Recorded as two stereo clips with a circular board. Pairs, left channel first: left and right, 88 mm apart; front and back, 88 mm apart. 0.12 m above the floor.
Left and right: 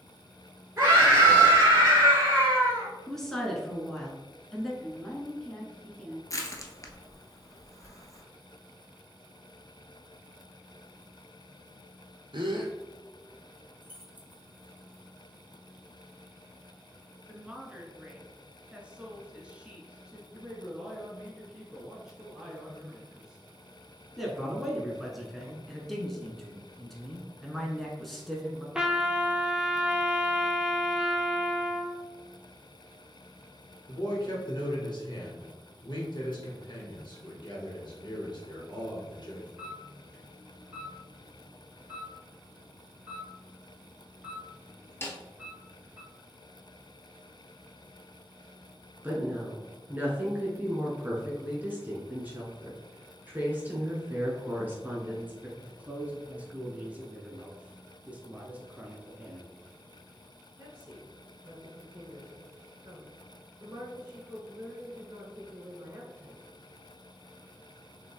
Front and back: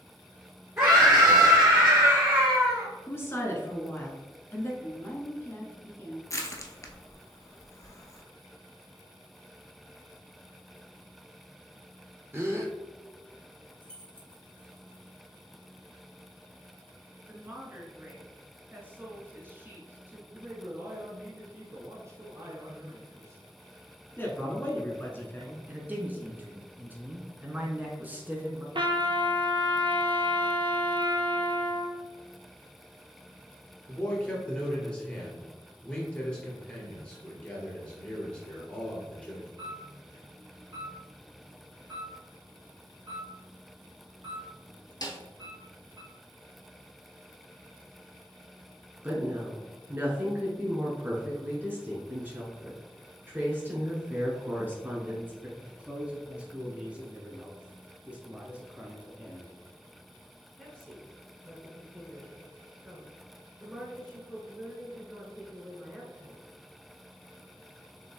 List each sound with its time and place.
0.8 s a scream: 135° right, 1.8 m
3.1 s a woman speaking: 10° left, 1.2 m
4.8 s a woman speaking: 30° left, 1.2 m
6.3 s crushing: 45° left, 0.8 m
12.3 s a gasp: 115° right, 1.0 m
13.8 s keys jangling: 65° right, 1.0 m
17.3 s a woman speaking: 150° right, 1.1 m
20.3 s a man speaking: 165° right, 1.3 m
24.2 s a man speaking: straight ahead, 1.1 m
25.7 s a man speaking: 175° left, 1.1 m
28.8 s a trumpet: 170° right, 0.6 m
33.9 s a man speaking: 75° left, 2.0 m
39.6 s a camera shutter: 165° right, 2.0 m
45.0 s a snare drum: 35° left, 1.1 m
49.0 s a woman speaking: 135° right, 1.6 m
55.6 s a man speaking: 130° right, 1.1 m
60.6 s a woman speaking: 110° right, 1.6 m